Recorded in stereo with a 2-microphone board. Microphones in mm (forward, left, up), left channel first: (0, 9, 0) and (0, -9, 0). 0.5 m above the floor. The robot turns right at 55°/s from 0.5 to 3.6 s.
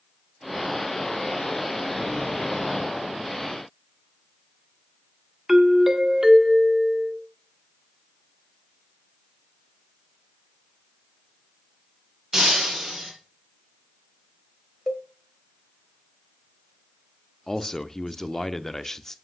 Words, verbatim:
Also, he was delighted that I should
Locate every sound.
5.5 s a doorbell: 20° right (ahead or behind), 1.3 m
12.3 s breaking glass: 35° right (ahead or behind), 5 m
14.9 s a cowbell: 35° left (ahead or behind), 1.5 m
17.5 s a man speaking: 25° left (ahead or behind), 0.7 m